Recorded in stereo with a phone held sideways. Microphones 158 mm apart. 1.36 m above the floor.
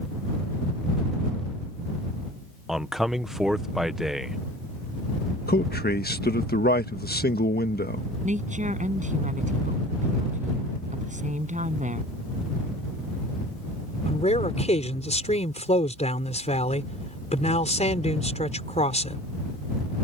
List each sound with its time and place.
2.7 s a man speaking: 5° right (ahead or behind)
5.5 s a man speaking: 80° left
8.2 s a woman speaking: 50° right (ahead or behind)
14.1 s a man speaking: 45° left (ahead or behind)